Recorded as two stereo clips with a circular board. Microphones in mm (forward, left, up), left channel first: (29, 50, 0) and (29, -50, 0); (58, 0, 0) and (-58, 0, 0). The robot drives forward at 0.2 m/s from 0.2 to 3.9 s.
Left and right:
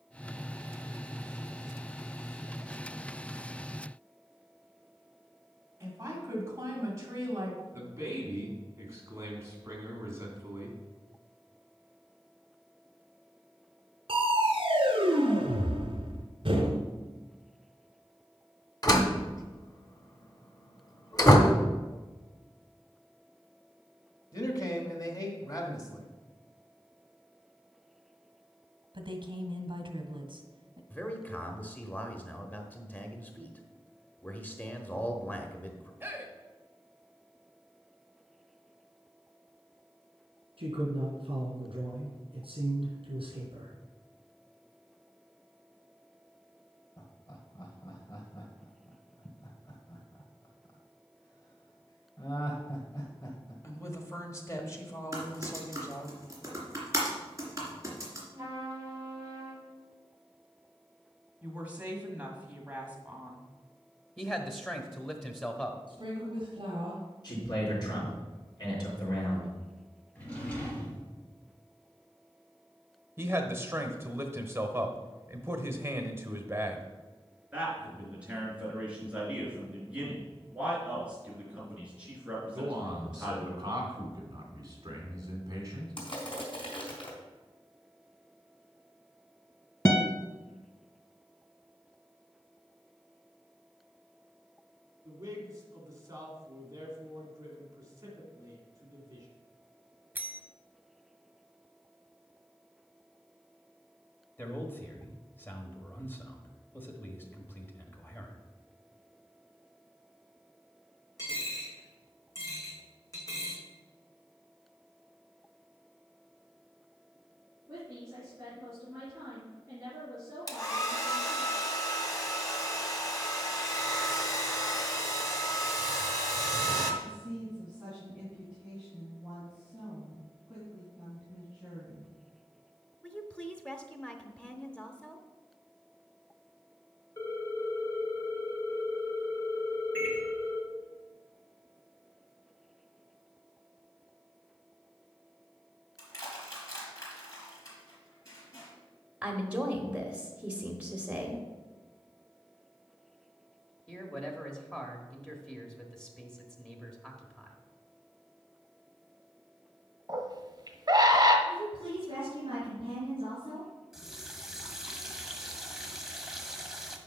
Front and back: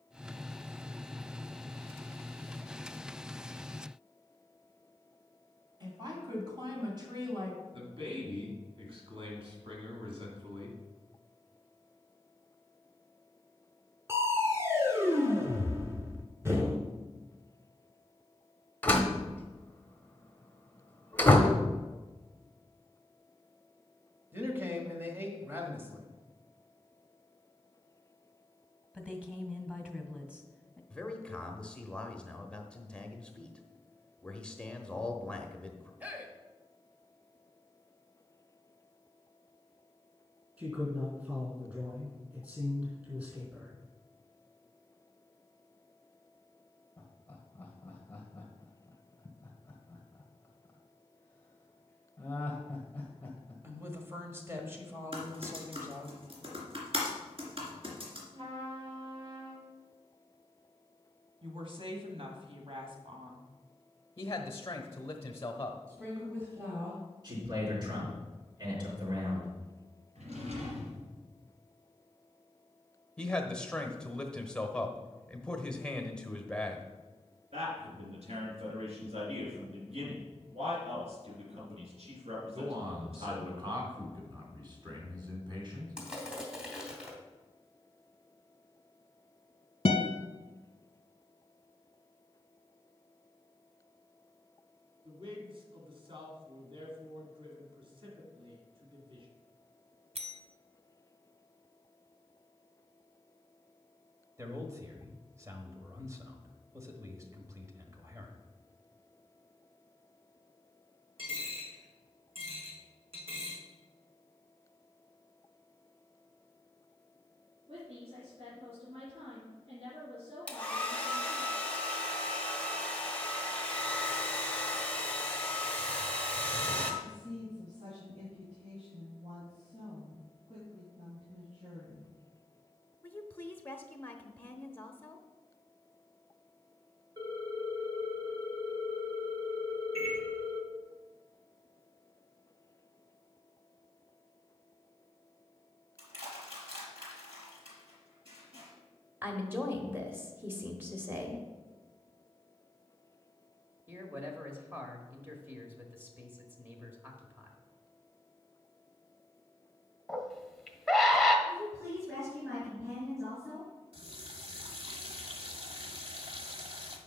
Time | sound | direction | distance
5.8 | a woman speaking | 145° right | 2.5 m
7.7 | a man speaking | 150° right | 3 m
14.1 | crushing | 110° right | 1.2 m
18.8 | a door slam | 70° left | 1.1 m
24.3 | a man speaking | 120° left | 1.7 m
28.9 | a woman speaking | 100° right | 1.6 m
30.9 | a man speaking | 65° left | 1.0 m
36.0 | a man speaking | 125° right | 1.2 m
40.6 | a man speaking | 105° right | 4 m
47.0 | laughter | 65° left | 1.8 m
53.6 | a woman speaking | 125° left | 1.5 m
55.1 | typing on a keyboard | 145° right | 2.5 m
58.3 | a trumpet | 145° right | 3 m
61.4 | a woman speaking | 160° right | 1.9 m
64.2 | a man speaking | 35° left | 1.0 m
65.9 | a woman speaking | 120° right | 2.5 m
67.2 | a man speaking | 135° left | 4 m
70.2 | a drawer | 165° left | 3.5 m
73.2 | a man speaking | 70° right | 1.1 m
77.5 | a man speaking | 165° right | 3.5 m
82.5 | a man speaking | 140° right | 2.5 m
86.0 | crushing | 100° left | 3 m
89.8 | a guitar | 30° left | 0.9 m
95.0 | a man speaking | 145° right | 2.5 m
100.2 | a bell | 160° right | 0.8 m
104.4 | a man speaking | 145° left | 1.3 m
111.2 | a dropped coin | 145° left | 3 m
117.7 | a woman speaking | 150° right | 4 m
120.5 | a hair dryer | 70° left | 1.3 m
127.0 | a woman speaking | 170° right | 3.5 m
133.0 | a woman speaking | 30° left | 0.9 m
137.2 | a ringtone | 140° left | 1.2 m
139.9 | a microwave | 165° left | 4 m
146.0 | crushing | 145° left | 4.5 m
149.2 | a woman speaking | 140° right | 1.5 m
153.9 | a man speaking | 160° left | 1.3 m
160.1 | a scream | 90° right | 1.4 m
161.5 | a woman speaking | 120° right | 3.5 m
163.9 | a running tap | 175° right | 1.1 m